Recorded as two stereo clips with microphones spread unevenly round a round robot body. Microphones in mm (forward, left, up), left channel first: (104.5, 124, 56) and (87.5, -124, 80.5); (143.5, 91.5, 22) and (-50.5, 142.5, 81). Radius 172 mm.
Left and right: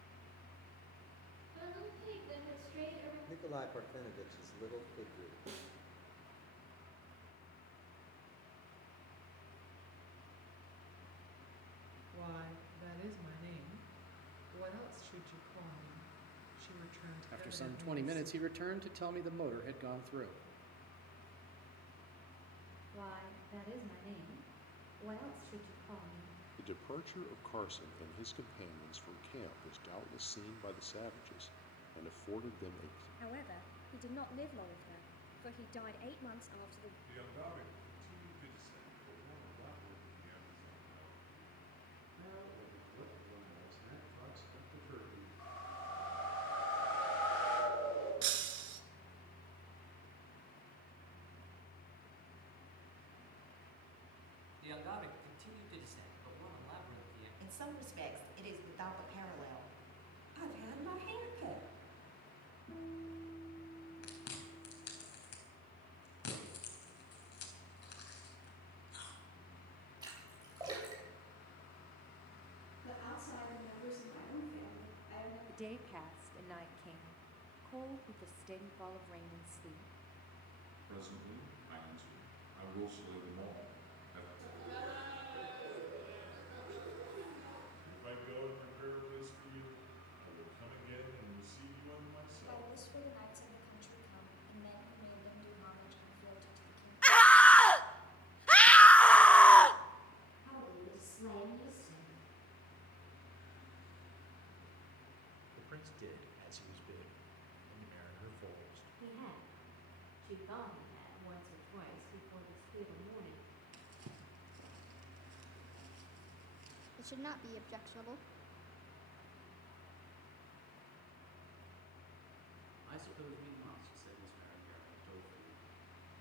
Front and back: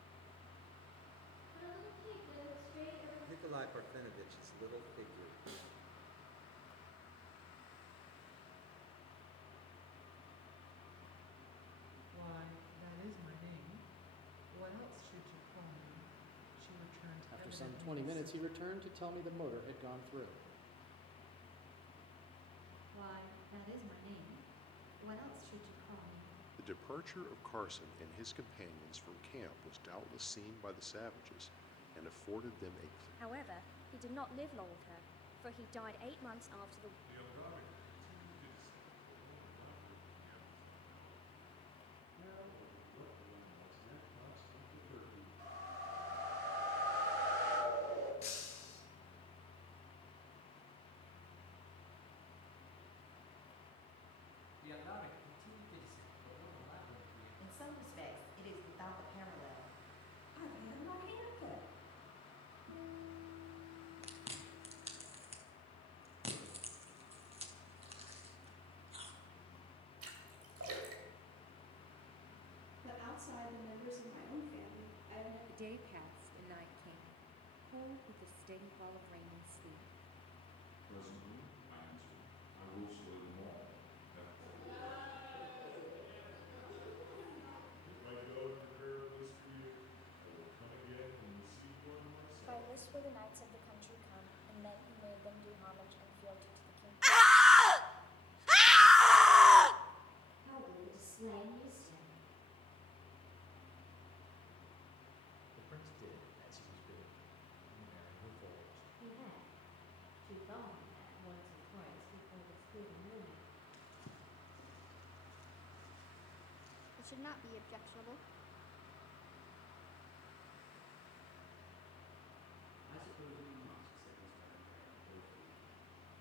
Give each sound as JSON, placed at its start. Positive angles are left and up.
{"t": 1.5, "sound": "a woman speaking", "azimuth_deg": -90, "distance_m": 6.0}
{"t": 3.3, "sound": "a man speaking", "azimuth_deg": 160, "distance_m": 1.2}
{"t": 5.5, "sound": "a snare drum", "azimuth_deg": -160, "distance_m": 2.0}
{"t": 12.1, "sound": "a woman speaking", "azimuth_deg": -145, "distance_m": 1.7}
{"t": 17.3, "sound": "a man speaking", "azimuth_deg": -120, "distance_m": 1.0}
{"t": 22.9, "sound": "a woman speaking", "azimuth_deg": 180, "distance_m": 1.7}
{"t": 26.6, "sound": "a man speaking", "azimuth_deg": 50, "distance_m": 0.8}
{"t": 33.2, "sound": "a man speaking", "azimuth_deg": 60, "distance_m": 0.9}
{"t": 37.1, "sound": "a man speaking", "azimuth_deg": -155, "distance_m": 3.0}
{"t": 42.2, "sound": "a man speaking", "azimuth_deg": -90, "distance_m": 8.0}
{"t": 45.4, "sound": "a whoosh", "azimuth_deg": 125, "distance_m": 7.0}
{"t": 48.2, "sound": "breaking glass", "azimuth_deg": -85, "distance_m": 1.6}
{"t": 54.6, "sound": "a man speaking", "azimuth_deg": -85, "distance_m": 3.5}
{"t": 57.4, "sound": "a woman speaking", "azimuth_deg": -100, "distance_m": 3.5}
{"t": 60.4, "sound": "a woman speaking", "azimuth_deg": -80, "distance_m": 4.0}
{"t": 62.7, "sound": "a guitar", "azimuth_deg": 155, "distance_m": 5.0}
{"t": 64.0, "sound": "chewing", "azimuth_deg": 100, "distance_m": 3.5}
{"t": 70.0, "sound": "a splash", "azimuth_deg": -170, "distance_m": 3.0}
{"t": 72.8, "sound": "a woman speaking", "azimuth_deg": 110, "distance_m": 8.0}
{"t": 75.5, "sound": "a woman speaking", "azimuth_deg": 170, "distance_m": 1.1}
{"t": 80.9, "sound": "a man speaking", "azimuth_deg": -80, "distance_m": 7.0}
{"t": 84.4, "sound": "laughter", "azimuth_deg": -80, "distance_m": 9.0}
{"t": 87.7, "sound": "a man speaking", "azimuth_deg": -110, "distance_m": 7.5}
{"t": 92.5, "sound": "a woman speaking", "azimuth_deg": 80, "distance_m": 3.0}
{"t": 97.0, "sound": "a scream", "azimuth_deg": 30, "distance_m": 0.7}
{"t": 100.5, "sound": "a woman speaking", "azimuth_deg": 115, "distance_m": 6.0}
{"t": 105.6, "sound": "a man speaking", "azimuth_deg": -75, "distance_m": 2.5}
{"t": 109.0, "sound": "a woman speaking", "azimuth_deg": -100, "distance_m": 2.0}
{"t": 113.7, "sound": "a drawer", "azimuth_deg": -75, "distance_m": 2.5}
{"t": 117.0, "sound": "a woman speaking", "azimuth_deg": -15, "distance_m": 0.8}
{"t": 122.9, "sound": "a man speaking", "azimuth_deg": -85, "distance_m": 6.0}